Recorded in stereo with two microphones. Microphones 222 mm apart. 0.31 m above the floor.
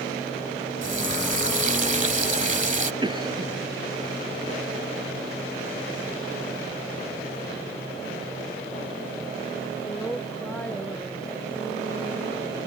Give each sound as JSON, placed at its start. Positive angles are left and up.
{"t": 0.8, "sound": "a running tap", "side_deg": -35}
{"t": 3.0, "sound": "a cough", "side_deg": -20}
{"t": 9.8, "sound": "a woman speaking", "side_deg": 5}